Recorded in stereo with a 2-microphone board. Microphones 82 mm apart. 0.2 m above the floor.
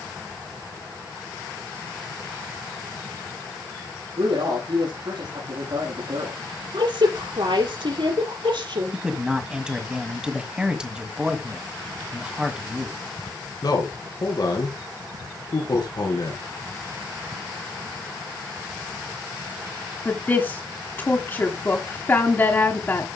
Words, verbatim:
Through it all, he was courteous after regarding the girl. I'm surprised to hear the question. He could not enter again into the heritage of boyhood and the heart of youth. No, hold on. Who postponed that? But this torture book found that out about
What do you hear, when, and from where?
4.2 s a man speaking: 80° right, 7 m
6.7 s a woman speaking: 75° right (ahead or behind), 4.5 m
8.9 s a man speaking: 10° right (ahead or behind), 1.6 m
13.6 s a man speaking: 55° left (ahead or behind), 3.5 m
20.1 s a woman speaking: 30° left (ahead or behind), 1.9 m